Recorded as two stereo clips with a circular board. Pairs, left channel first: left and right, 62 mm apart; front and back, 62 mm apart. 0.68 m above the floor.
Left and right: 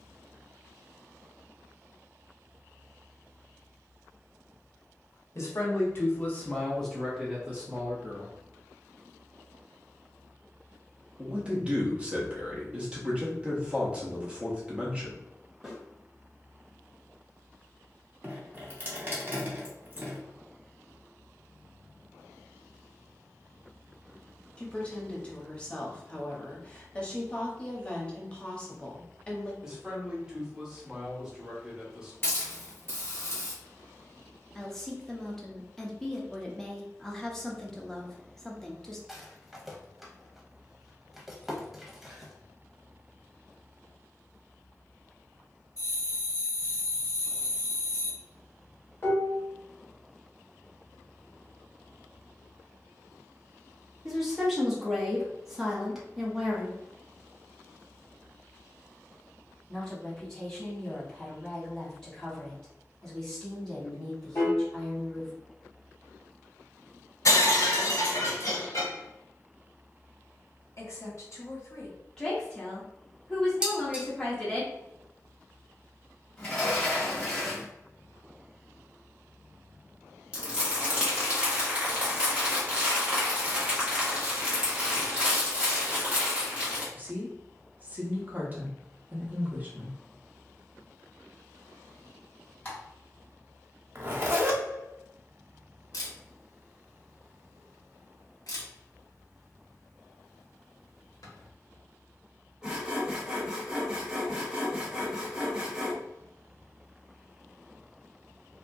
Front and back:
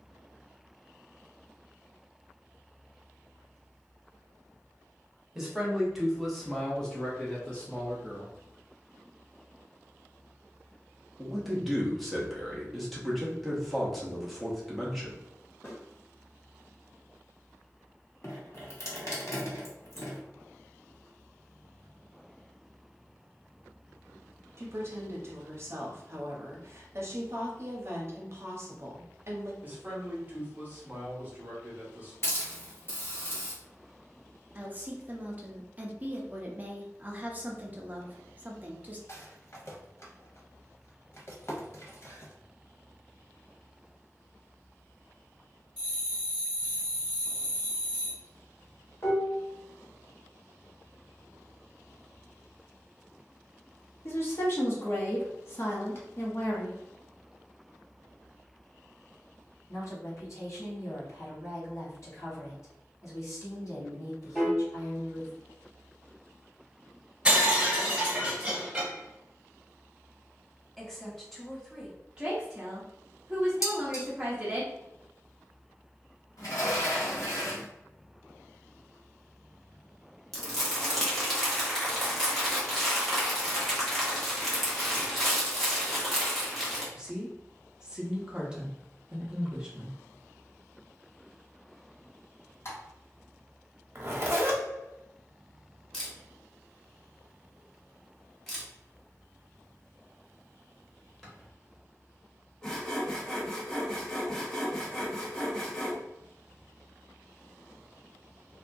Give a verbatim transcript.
His friendly, toothless smile was directed at the smaller girl. What they do, said Perry, is to project their thoughts into the fourth dimension. She pretended to herself, however, that she thought the event impossible, and his friendly, toothless smile was directed at the smile. I'll seek the mountain, and be it what it may, I'll have something to love, something to... His reception was grave, silent, and wary. Not a reputation in Europe had a rag left to cover it, as we steamed in beneath the huge iron roof. Except two or three. Drakestail, who was no longer surprised at it. See? Sidney Carton, an Englishman.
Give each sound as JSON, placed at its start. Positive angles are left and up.
{"t": 5.3, "sound": "a man speaking", "azimuth_deg": 100, "distance_m": 1.1}
{"t": 11.2, "sound": "a man speaking", "azimuth_deg": -85, "distance_m": 0.8}
{"t": 15.6, "sound": "a snare drum", "azimuth_deg": -5, "distance_m": 1.4}
{"t": 18.2, "sound": "dripping", "azimuth_deg": -35, "distance_m": 0.9}
{"t": 24.6, "sound": "a woman speaking", "azimuth_deg": 155, "distance_m": 0.8}
{"t": 29.6, "sound": "a man speaking", "azimuth_deg": -160, "distance_m": 1.0}
{"t": 32.2, "sound": "a hiss", "azimuth_deg": 40, "distance_m": 1.3}
{"t": 34.5, "sound": "a woman speaking", "azimuth_deg": 165, "distance_m": 0.6}
{"t": 39.1, "sound": "a rattle", "azimuth_deg": -5, "distance_m": 0.6}
{"t": 45.8, "sound": "a bell", "azimuth_deg": 80, "distance_m": 1.7}
{"t": 49.0, "sound": "dishes clattering", "azimuth_deg": 40, "distance_m": 1.3}
{"t": 54.0, "sound": "a woman speaking", "azimuth_deg": -5, "distance_m": 0.9}
{"t": 59.7, "sound": "a woman speaking", "azimuth_deg": 10, "distance_m": 1.5}
{"t": 64.3, "sound": "a piano", "azimuth_deg": 70, "distance_m": 1.6}
{"t": 67.2, "sound": "breaking glass", "azimuth_deg": 110, "distance_m": 0.8}
{"t": 70.8, "sound": "a woman speaking", "azimuth_deg": 85, "distance_m": 1.6}
{"t": 72.2, "sound": "a woman speaking", "azimuth_deg": 145, "distance_m": 0.7}
{"t": 73.6, "sound": "dishes clattering", "azimuth_deg": -20, "distance_m": 0.7}
{"t": 76.4, "sound": "a sliding door", "azimuth_deg": 15, "distance_m": 1.4}
{"t": 80.3, "sound": "crumpling", "azimuth_deg": -75, "distance_m": 1.1}
{"t": 86.9, "sound": "a woman speaking", "azimuth_deg": -115, "distance_m": 0.8}
{"t": 92.7, "sound": "typing on a keyboard", "azimuth_deg": 30, "distance_m": 1.7}
{"t": 94.0, "sound": "a zipper", "azimuth_deg": -135, "distance_m": 0.7}
{"t": 95.9, "sound": "a camera shutter", "azimuth_deg": 85, "distance_m": 1.1}
{"t": 102.6, "sound": "sawing", "azimuth_deg": -50, "distance_m": 0.7}